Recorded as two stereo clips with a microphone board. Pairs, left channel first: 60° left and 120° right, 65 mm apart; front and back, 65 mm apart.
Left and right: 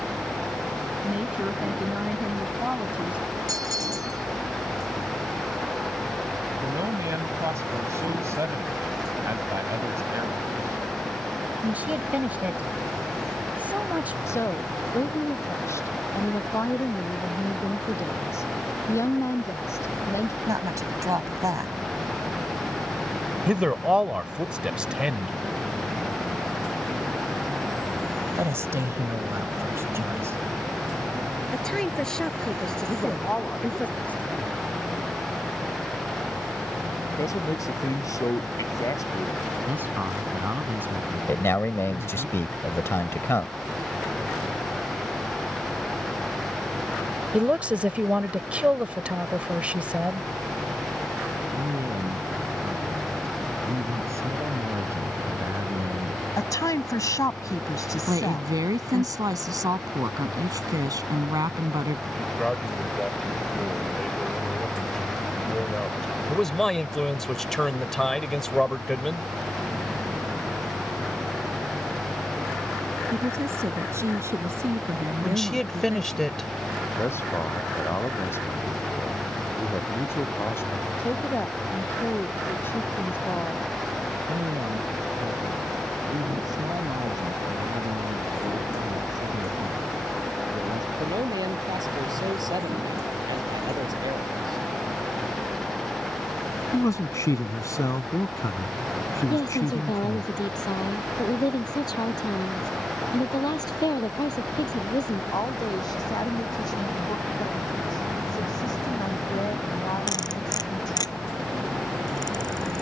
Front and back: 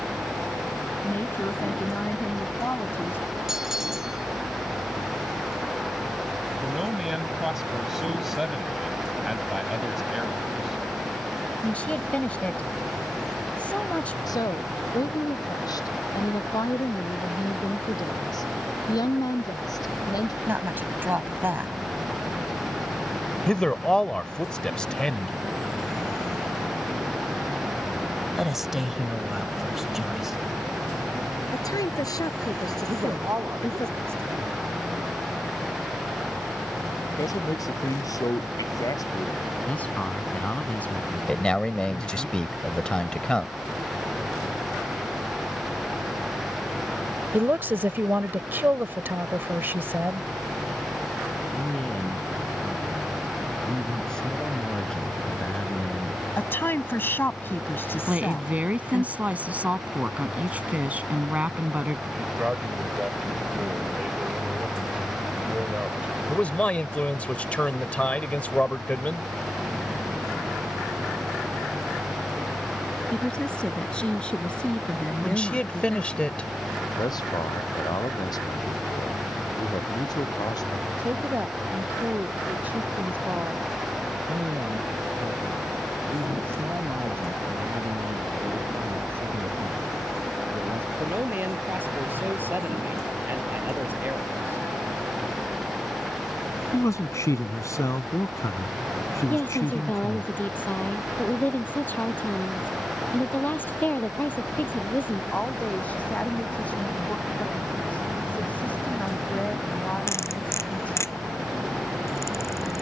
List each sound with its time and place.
1.0 s a woman speaking: 50° right
3.5 s a bell: 95° right
6.6 s a man speaking: 95° right
11.6 s a woman speaking: 60° right
14.3 s a woman speaking: 15° left
20.5 s a woman speaking: 130° right
23.5 s a man speaking: 60° right
28.4 s a man speaking: 95° right
31.5 s a woman speaking: 20° right
32.9 s a man speaking: 130° left
37.2 s a man speaking: 25° left
39.6 s a man speaking: 65° right
41.3 s a man speaking: 70° left
47.3 s a woman speaking: 170° right
51.5 s a man speaking: 75° right
56.4 s a woman speaking: 50° left
58.1 s a woman speaking: 115° right
62.2 s a man speaking: 135° left
66.3 s a man speaking: 10° right
73.1 s a woman speaking: 75° right
75.2 s a woman speaking: 10° right
77.0 s a man speaking: 10° left
81.0 s a woman speaking: 115° left
84.3 s a man speaking: 125° right
91.0 s a man speaking: 120° right
96.7 s a man speaking: 30° left
99.3 s a woman speaking: 65° left
105.3 s a woman speaking: 70° left
110.1 s cutlery clinking: 50° left